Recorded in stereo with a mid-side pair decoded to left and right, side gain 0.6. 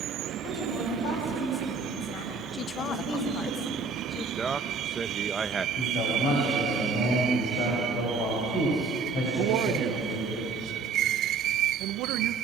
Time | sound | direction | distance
0.4 | a woman speaking | 65° left | 9 m
2.5 | a woman speaking | 45° left | 1.0 m
4.4 | a man speaking | 20° right | 1.0 m
5.8 | a man speaking | 60° left | 7 m
9.4 | a man speaking | 70° right | 1.0 m